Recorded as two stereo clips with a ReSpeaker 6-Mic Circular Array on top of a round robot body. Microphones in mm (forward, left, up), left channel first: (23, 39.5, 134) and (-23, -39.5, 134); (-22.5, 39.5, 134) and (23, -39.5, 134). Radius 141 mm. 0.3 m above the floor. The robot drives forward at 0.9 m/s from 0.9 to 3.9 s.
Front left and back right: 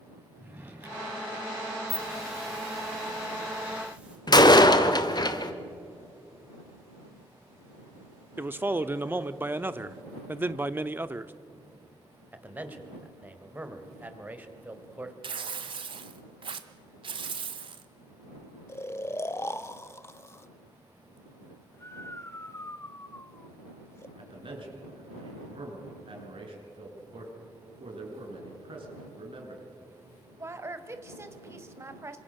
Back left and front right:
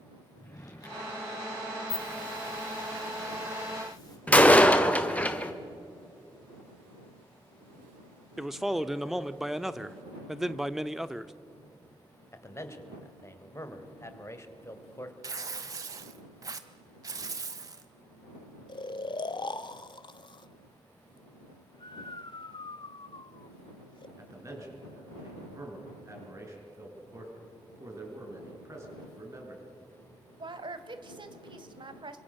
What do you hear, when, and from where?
0.4 s a drawer: 170° left, 6 m
1.9 s a hiss: 135° left, 1.4 m; by 4.2 s 160° left, 3 m
4.3 s a door slam: 50° left, 1.6 m
8.4 s a man speaking: 145° right, 0.9 m
12.3 s a man speaking: 170° left, 3 m
15.2 s tearing paper: 105° right, 1.3 m
18.7 s snoring: 115° left, 1.0 m
24.2 s a man speaking: 115° right, 5.5 m
30.4 s a woman speaking: 65° right, 2 m